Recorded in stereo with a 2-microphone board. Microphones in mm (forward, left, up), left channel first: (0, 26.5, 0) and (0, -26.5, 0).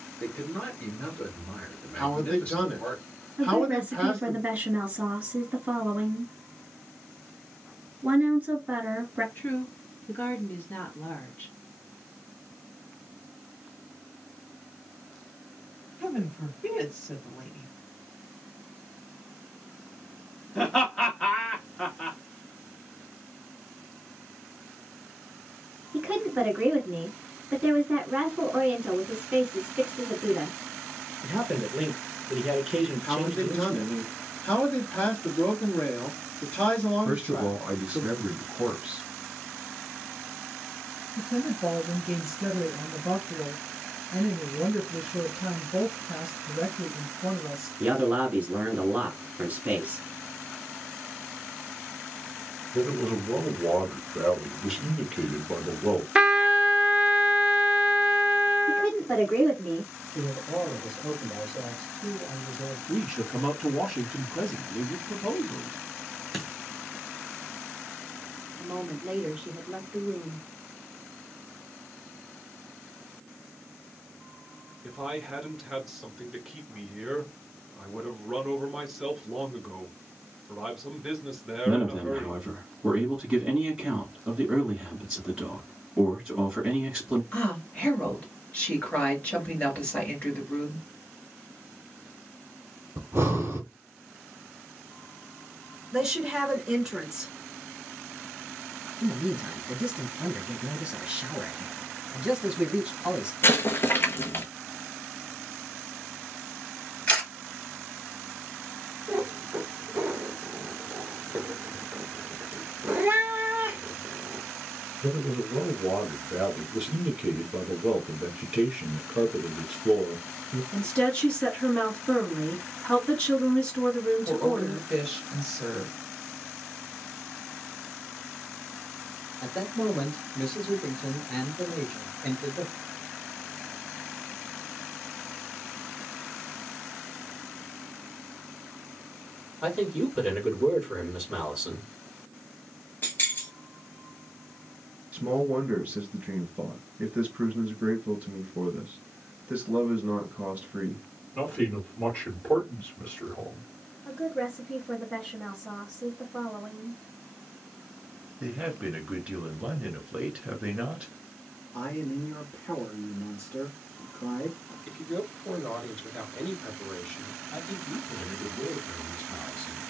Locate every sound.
0.2 s a man speaking: 30° left (ahead or behind), 1.6 m
2.0 s a man speaking: 10° left (ahead or behind), 1.6 m
3.4 s a woman speaking: 25° right (ahead or behind), 1.2 m
9.3 s a woman speaking: 45° left (ahead or behind), 1.5 m
16.0 s a woman speaking: 15° left (ahead or behind), 3 m
20.6 s laughter: 15° left (ahead or behind), 1.7 m
25.9 s a woman speaking: 25° right (ahead or behind), 1.3 m
31.2 s a man speaking: 5° right (ahead or behind), 1.2 m
33.0 s a man speaking: 30° left (ahead or behind), 2 m
37.0 s a man speaking: 20° right (ahead or behind), 1.2 m
41.2 s a woman speaking: 5° right (ahead or behind), 2.5 m
47.8 s a man speaking: 30° right (ahead or behind), 1.3 m
52.7 s a man speaking: 5° right (ahead or behind), 1.2 m
56.1 s a trumpet: 20° right (ahead or behind), 0.6 m
58.7 s a woman speaking: 20° left (ahead or behind), 1.9 m
60.1 s a man speaking: 5° left (ahead or behind), 2.5 m
62.9 s a man speaking: centre (ahead or behind), 2.5 m
66.3 s a dropped coin: centre (ahead or behind), 1.0 m
68.6 s a woman speaking: 5° right (ahead or behind), 1.1 m
74.8 s a man speaking: 5° right (ahead or behind), 1.1 m
81.7 s a man speaking: 5° right (ahead or behind), 1.8 m
87.3 s a woman speaking: 30° left (ahead or behind), 1.9 m
93.0 s breathing: 45° right (ahead or behind), 0.8 m
95.9 s a woman speaking: 10° right (ahead or behind), 1.2 m
99.0 s a man speaking: 20° right (ahead or behind), 1.3 m
103.4 s an explosion: 45° left (ahead or behind), 0.6 m
107.1 s a camera shutter: 30° left (ahead or behind), 1.8 m
109.1 s a cat meowing: 35° right (ahead or behind), 0.7 m
115.0 s a man speaking: 10° right (ahead or behind), 1.4 m
120.7 s a woman speaking: 20° left (ahead or behind), 1.5 m
124.2 s a woman speaking: 5° left (ahead or behind), 1.9 m
129.4 s a man speaking: 10° left (ahead or behind), 1.6 m
139.6 s a man speaking: centre (ahead or behind), 2.5 m
143.0 s keys jangling: 35° left (ahead or behind), 1.1 m
145.1 s a man speaking: 25° right (ahead or behind), 1.6 m
151.3 s a man speaking: 20° left (ahead or behind), 2.5 m
154.1 s a woman speaking: 5° left (ahead or behind), 2 m
158.4 s a man speaking: 20° right (ahead or behind), 1.1 m
161.7 s a man speaking: 30° left (ahead or behind), 1.1 m
164.9 s a man speaking: 15° left (ahead or behind), 1.7 m
167.5 s a man speaking: 25° left (ahead or behind), 3 m